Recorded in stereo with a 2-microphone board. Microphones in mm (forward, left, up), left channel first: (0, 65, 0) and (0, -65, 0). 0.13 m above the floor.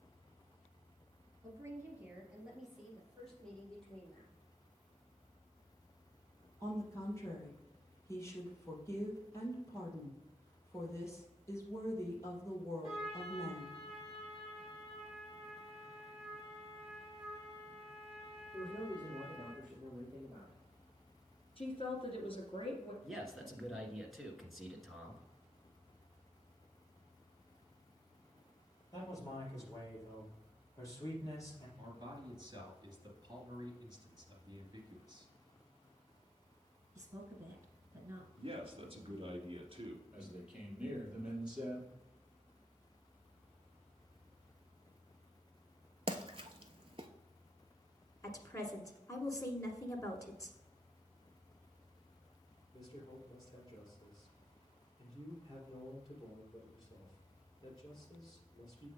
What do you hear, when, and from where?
1.4 s a woman speaking: 25° right (ahead or behind), 1.8 m; by 4.4 s 10° left (ahead or behind), 5 m
6.6 s a woman speaking: 20° left (ahead or behind), 3 m
12.8 s a trumpet: centre (ahead or behind), 3.5 m
18.5 s a man speaking: 5° right (ahead or behind), 3 m
21.6 s a woman speaking: 45° left (ahead or behind), 1.9 m
23.0 s a man speaking: centre (ahead or behind), 1.6 m
28.9 s a man speaking: 25° left (ahead or behind), 3.5 m
31.8 s a man speaking: 30° right (ahead or behind), 2.5 m
37.0 s a woman speaking: 25° right (ahead or behind), 1.5 m
38.4 s a man speaking: 45° right (ahead or behind), 1.5 m
40.1 s a man speaking: 10° right (ahead or behind), 3 m
46.1 s a splash: 45° right (ahead or behind), 0.8 m
48.2 s a woman speaking: 25° left (ahead or behind), 1.3 m
52.7 s a man speaking: 35° left (ahead or behind), 3 m